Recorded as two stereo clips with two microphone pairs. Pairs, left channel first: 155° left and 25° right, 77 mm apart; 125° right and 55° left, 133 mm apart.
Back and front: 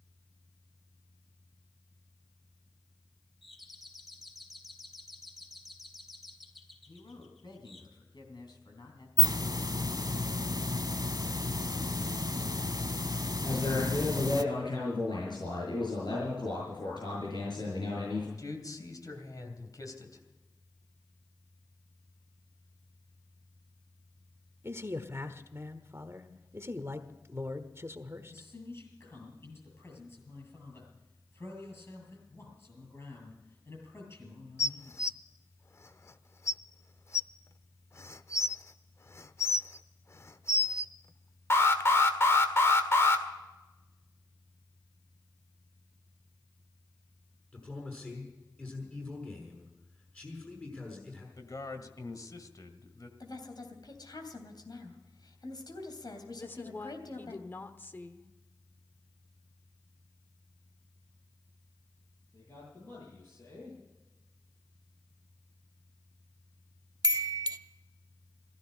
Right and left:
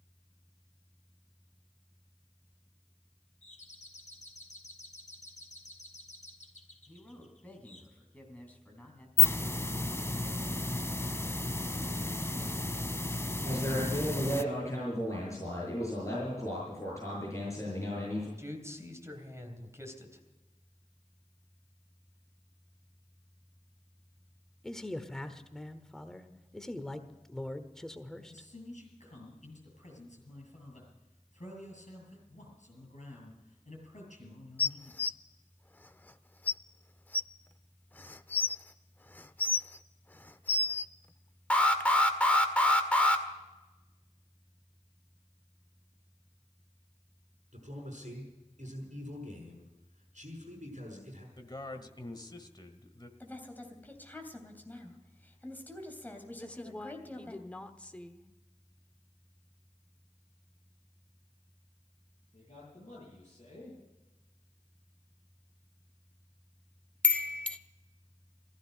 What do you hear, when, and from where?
3.4 s a doorbell: 115° right, 3.5 m
6.9 s a man speaking: 160° left, 4 m
9.2 s a hiss: 55° right, 1.0 m
13.4 s a man speaking: 170° left, 6.5 m
18.4 s a man speaking: 125° left, 3 m
24.6 s a man speaking: 40° right, 1.3 m
28.3 s a man speaking: 150° right, 7 m
34.6 s dishes clattering: 170° left, 0.6 m
41.5 s an alarm: 165° left, 1.6 m
47.5 s a man speaking: 85° left, 6.5 m
51.4 s a man speaking: 175° right, 1.8 m
53.2 s a woman speaking: 160° left, 3 m
56.4 s a woman speaking: 170° left, 1.1 m
62.3 s a man speaking: 170° right, 9.5 m
67.0 s a chime: 45° right, 0.9 m